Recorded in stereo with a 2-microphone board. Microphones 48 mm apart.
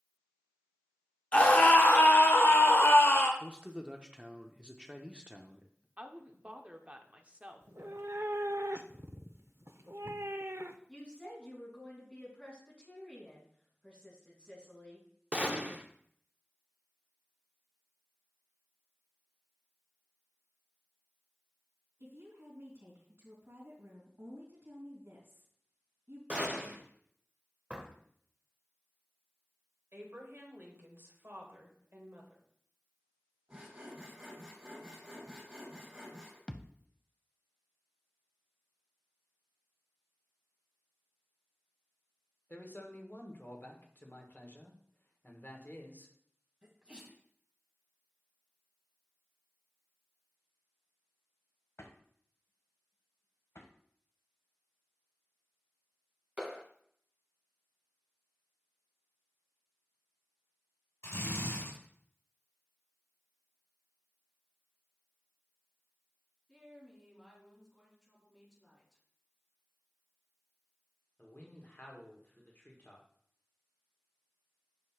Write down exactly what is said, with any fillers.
Ah! Most of the Dutch town is a Chinese town. I wouldn't bother about it myself. You said you were going to be a Presbyterian, persisted Cicely. If you had me taken to a private room only to tell me this, you... Abraham Lincoln's father and mother. There is only one drawback to my pleasure, and that is... Dear me, my wind's going to trouble me tonight. The wind howled through the treetop.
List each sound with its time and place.
1.3 s a scream: 30° left (ahead or behind), 0.9 m; by 3.3 s 50° left (ahead or behind), 1.6 m
3.4 s a man speaking: 20° right (ahead or behind), 0.7 m
6.0 s a woman speaking: 30° right (ahead or behind), 0.9 m
7.6 s a cat meowing: 55° right (ahead or behind), 0.5 m
10.9 s a woman speaking: 20° left (ahead or behind), 4 m
15.3 s a gunshot: 30° right (ahead or behind), 0.8 m
22.0 s a woman speaking: 60° right (ahead or behind), 3 m
26.3 s a gunshot: 30° right (ahead or behind), 2.5 m
27.7 s a door slam: 25° right (ahead or behind), 1.0 m
29.9 s a woman speaking: 50° right (ahead or behind), 2 m
33.5 s sawing: 20° right (ahead or behind), 4.5 m
36.5 s a thud: 15° left (ahead or behind), 0.6 m
42.5 s a man speaking: 40° left (ahead or behind), 1.4 m
46.6 s a sneeze: 25° right (ahead or behind), 3 m
51.8 s a drawer: 70° left (ahead or behind), 1.2 m
56.4 s a clap: 30° right (ahead or behind), 3.5 m
61.0 s a drill: 75° left (ahead or behind), 4.5 m
66.5 s a woman speaking: 5° right (ahead or behind), 4 m
71.2 s a man speaking: 40° left (ahead or behind), 1.4 m